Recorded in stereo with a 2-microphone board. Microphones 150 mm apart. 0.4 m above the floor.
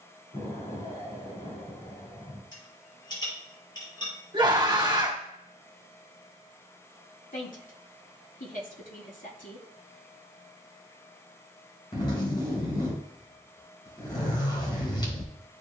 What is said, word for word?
Fainted, he hissed between his set teeth.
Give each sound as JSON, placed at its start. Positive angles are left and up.
{"t": 0.3, "sound": "an explosion", "side_deg": 55, "distance_m": 5.5}
{"t": 2.5, "sound": "a rattle", "side_deg": 30, "distance_m": 5.5}
{"t": 4.3, "sound": "a scream", "side_deg": -30, "distance_m": 2.0}
{"t": 7.3, "sound": "a woman speaking", "side_deg": 75, "distance_m": 3.0}
{"t": 11.9, "sound": "a zipper", "side_deg": 30, "distance_m": 4.5}